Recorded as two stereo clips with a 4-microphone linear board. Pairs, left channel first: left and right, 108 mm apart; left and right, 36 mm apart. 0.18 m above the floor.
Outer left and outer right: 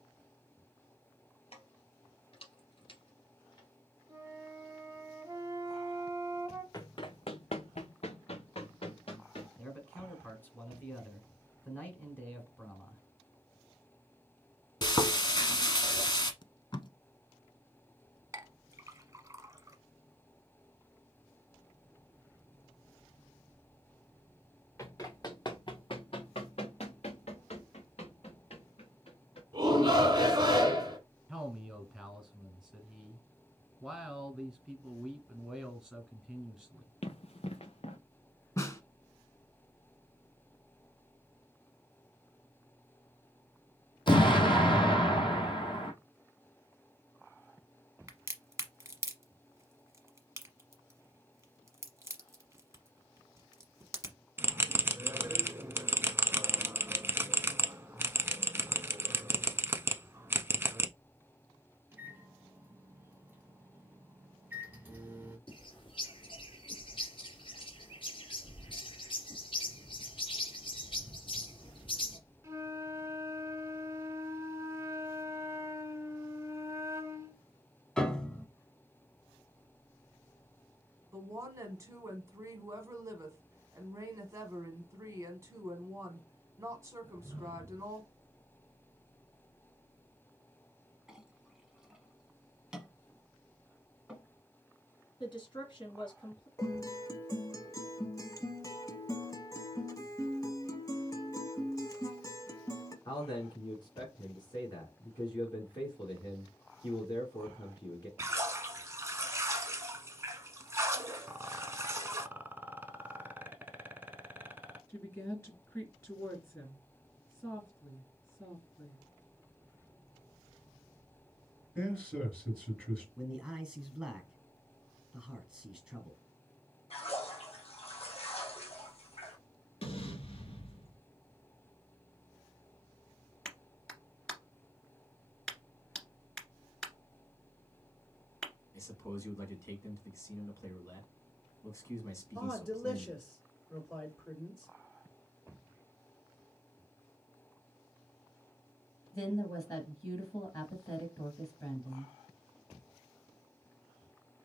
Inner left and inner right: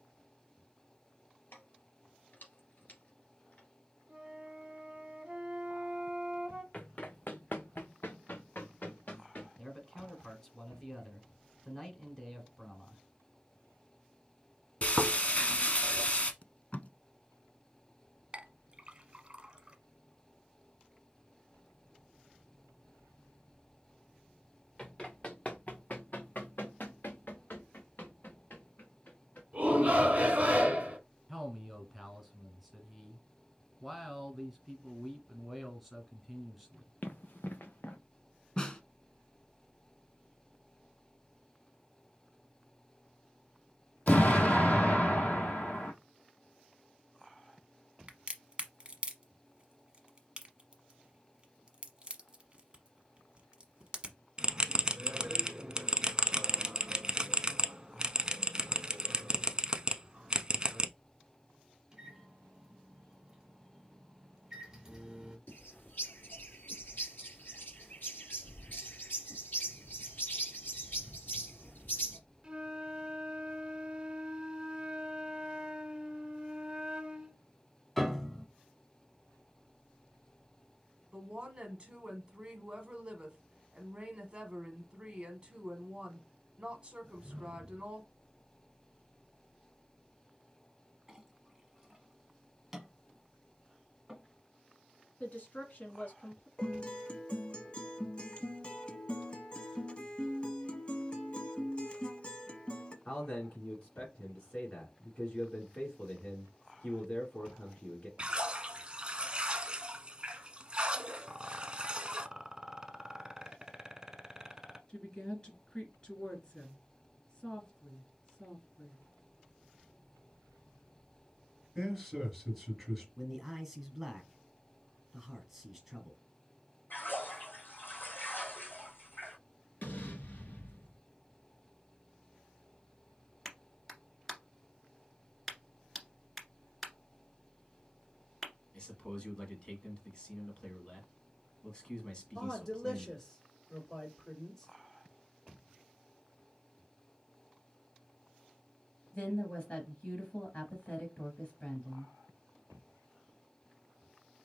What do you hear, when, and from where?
1.5 s keys jangling: 70° left (ahead or behind), 2 m; by 3.7 s 40° left (ahead or behind), 1.4 m
4.1 s a flute: 25° right (ahead or behind), 1.0 m
6.7 s running footsteps: 35° left (ahead or behind), 0.7 m; by 9.5 s 55° left (ahead or behind), 1.9 m
9.6 s a man speaking: 20° left (ahead or behind), 1.5 m
14.8 s frying: 45° left (ahead or behind), 0.9 m
16.4 s tape being pulled: 45° left (ahead or behind), 0.5 m
18.3 s a clink: 30° right (ahead or behind), 0.7 m
24.8 s running footsteps: 25° left (ahead or behind), 1.5 m; by 29.4 s 60° left (ahead or behind), 2.5 m
29.5 s a shout: 40° right (ahead or behind), 1.7 m
31.3 s a man speaking: 5° left (ahead or behind), 1.6 m
37.0 s running footsteps: 75° left (ahead or behind), 0.8 m
38.6 s a snare drum: 30° left (ahead or behind), 0.8 m
44.1 s an explosion: 50° left (ahead or behind), 1.4 m
48.1 s a crack: 30° right (ahead or behind), 1.0 m
54.4 s a bell: 25° right (ahead or behind), 0.5 m
61.9 s a microwave: 20° right (ahead or behind), 1.4 m
65.5 s a bird: 55° left (ahead or behind), 3 m
72.4 s a flute: 25° right (ahead or behind), 0.7 m
78.0 s a piano: 5° left (ahead or behind), 0.6 m
81.1 s a woman speaking: 30° right (ahead or behind), 1.1 m
87.0 s a whoosh: 25° left (ahead or behind), 2.5 m
91.1 s a clink: 5° right (ahead or behind), 1.1 m
95.2 s a woman speaking: 50° left (ahead or behind), 1.9 m
96.6 s a guitar: 35° left (ahead or behind), 1.0 m
103.0 s a man speaking: 45° left (ahead or behind), 2.5 m
108.2 s a splash: 30° right (ahead or behind), 0.5 m
111.3 s a rattle: 20° right (ahead or behind), 0.7 m
114.9 s a woman speaking: 25° left (ahead or behind), 3 m
121.8 s a man speaking: centre (ahead or behind), 2 m
123.2 s a man speaking: 5° right (ahead or behind), 1.8 m
126.9 s a splash: 70° left (ahead or behind), 1.7 m
129.8 s an explosion: 65° left (ahead or behind), 1.3 m
133.4 s a clap: 5° left (ahead or behind), 1.6 m
138.7 s a man speaking: 30° left (ahead or behind), 1.6 m
142.3 s a man speaking: 5° left (ahead or behind), 1.9 m
149.1 s a woman speaking: 35° left (ahead or behind), 3 m